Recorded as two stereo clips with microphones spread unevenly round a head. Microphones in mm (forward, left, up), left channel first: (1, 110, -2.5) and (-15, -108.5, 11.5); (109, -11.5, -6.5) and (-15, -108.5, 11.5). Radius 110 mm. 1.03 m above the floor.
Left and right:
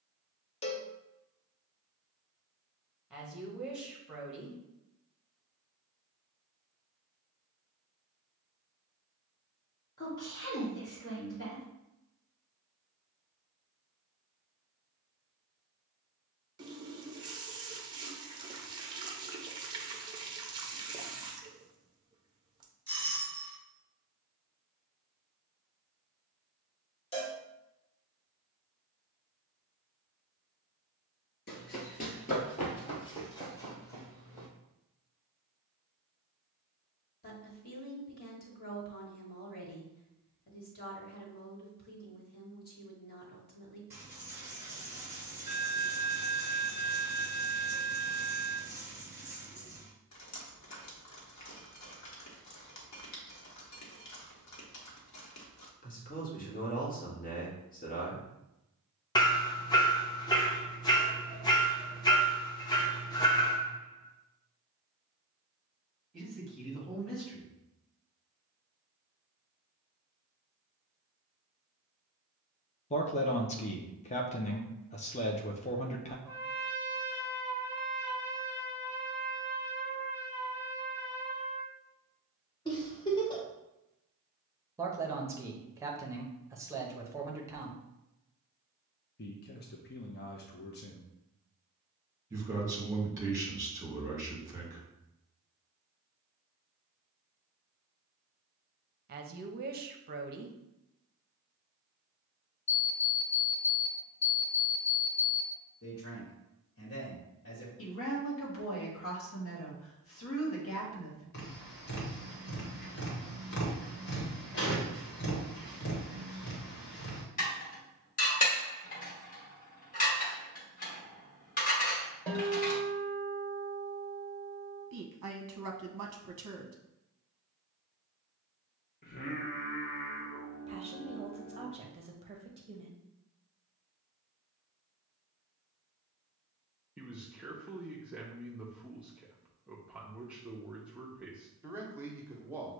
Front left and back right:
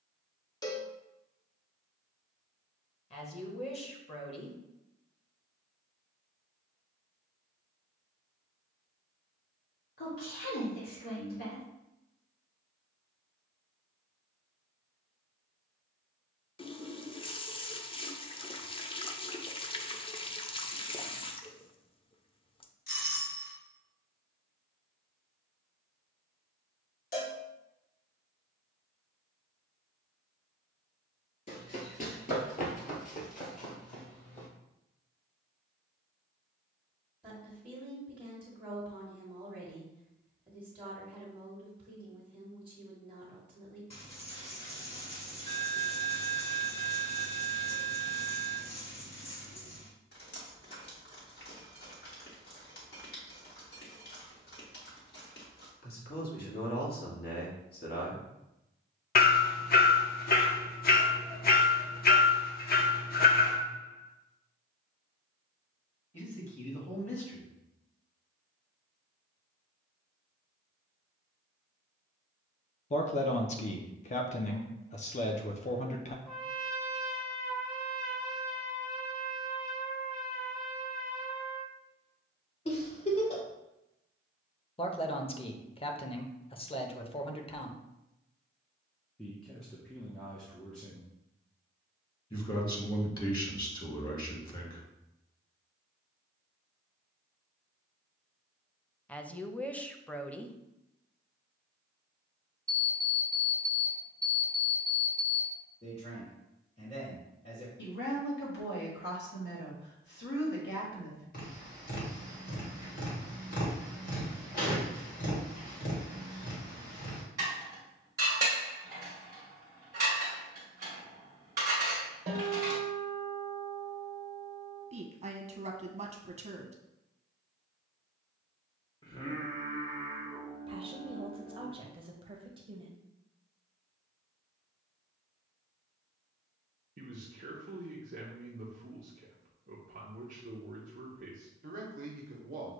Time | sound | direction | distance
0.6 | a cowbell | 65° left | 0.5 m
3.1 | a woman speaking | 5° right | 1.3 m
10.0 | a woman speaking | 15° left | 1.8 m
16.6 | a running tap | 25° right | 0.5 m
22.9 | a doorbell | 20° left | 1.9 m
27.1 | a cowbell | 25° left | 1.8 m
31.5 | running footsteps | 75° left | 1.2 m
37.2 | a woman speaking | 130° left | 1.4 m
43.9 | a dropped coin | 15° right | 1.7 m
50.1 | dripping | 80° left | 1.0 m
55.8 | a man speaking | 35° left | 1.4 m
59.1 | hammering | 15° left | 0.7 m
66.1 | a man speaking | straight ahead | 1.9 m
72.9 | a man speaking | 40° left | 0.5 m
76.2 | a trumpet | 5° left | 1.7 m
82.7 | a giggle | 30° left | 0.9 m
84.8 | a man speaking | 15° right | 0.8 m
89.2 | a man speaking | 120° left | 0.6 m
92.3 | a man speaking | 15° right | 1.8 m
99.1 | a woman speaking | 45° right | 0.6 m
102.7 | an alarm clock | 125° left | 1.5 m
105.8 | a man speaking | 95° left | 1.3 m
107.8 | a woman speaking | 60° left | 1.3 m
111.3 | tapping | 60° left | 1.4 m
117.4 | dishes clattering | 140° left | 1.0 m
122.3 | a guitar | 165° left | 1.2 m
124.9 | a woman speaking | 95° right | 0.6 m
129.0 | singing | 95° left | 0.7 m
130.7 | a woman speaking | 125° right | 0.8 m
137.0 | a man speaking | straight behind | 0.5 m
141.6 | a man speaking | 175° right | 0.9 m